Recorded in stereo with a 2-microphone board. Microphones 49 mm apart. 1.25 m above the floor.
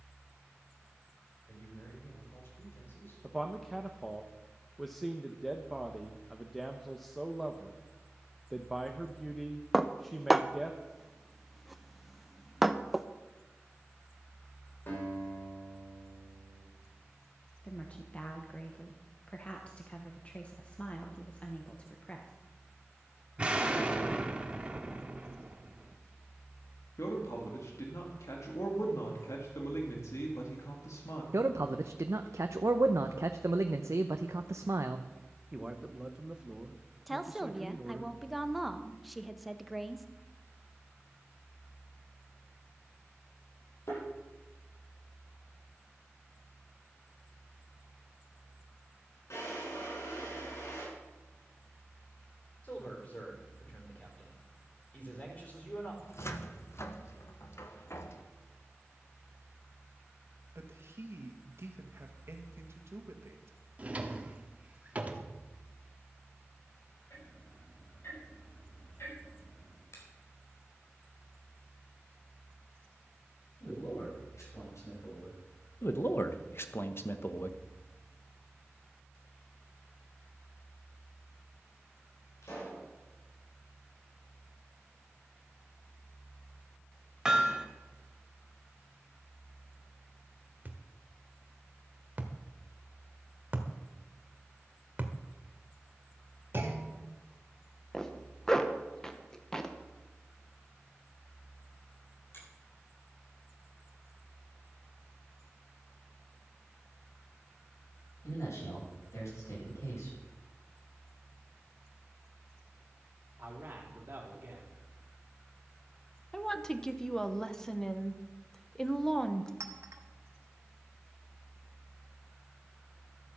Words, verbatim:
Upon the catafalque was seen the dead body of a damsel so lovely, that by her beauty she made death The merchant bowed gravely, perhaps to cover the trace of a smile he was unable to repress. Fyodor Pavlovitch did not catch or would not catch the malignancy, but he caught the smile. Fyodor Pavlovitch did not catch or would not catch the malignancy, but he caught the smile. He wiped the blood from the floor. Tell Sylvia I won't be gone long, she had said to Grace. Silver, sir, returned the captain. He's as anxious as you and I. But he didn't have anything to do with it. Good Lord, exclaimed Smith-Oldwick. Good Lord, exclaimed Smith-Oldwick. In a nutshell, there's the state of the case. I rang the bell again. I want to give you a lesson in... in lawn...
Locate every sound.
1.5 s a man speaking: 55° left (ahead or behind), 4.5 m
3.2 s a man speaking: centre (ahead or behind), 0.8 m
9.7 s dishes clattering: 5° right (ahead or behind), 0.6 m
14.9 s a guitar: 45° left (ahead or behind), 6.5 m
17.6 s a woman speaking: 25° left (ahead or behind), 1.1 m
23.4 s an explosion: 25° right (ahead or behind), 1.5 m
27.0 s a man speaking: 90° left, 1.9 m
31.3 s a man speaking: 75° right (ahead or behind), 0.6 m
35.5 s a man speaking: 20° right (ahead or behind), 0.9 m
37.1 s a woman speaking: centre (ahead or behind), 0.9 m
43.9 s a thud: 65° left (ahead or behind), 8.5 m
49.3 s a drawer: 85° left, 6.5 m
52.6 s a man speaking: 35° left (ahead or behind), 4 m
56.0 s a cupboard door: 65° left (ahead or behind), 1.0 m
60.5 s a man speaking: 60° right (ahead or behind), 1.7 m
63.8 s a drawer: 30° right (ahead or behind), 1.3 m
67.1 s ticking: 65° left (ahead or behind), 8 m
69.9 s a finger snap: 85° left, 4 m
73.6 s a man speaking: 85° left, 6.5 m
75.8 s a man speaking: 55° left (ahead or behind), 0.9 m
82.4 s a pop: 85° left, 6.5 m
87.2 s hammering: 15° right (ahead or behind), 1.6 m
90.7 s a thud: 35° right (ahead or behind), 1.2 m
96.5 s a clunk: 60° right (ahead or behind), 2 m
97.9 s a zipper: 10° left (ahead or behind), 1.1 m
102.3 s a finger snap: 55° left (ahead or behind), 8.5 m
108.2 s a man speaking: 85° left, 8.5 m
113.4 s a man speaking: 45° right (ahead or behind), 3 m
116.3 s a woman speaking: 10° left (ahead or behind), 1.0 m
119.6 s a clink: 70° right (ahead or behind), 1.2 m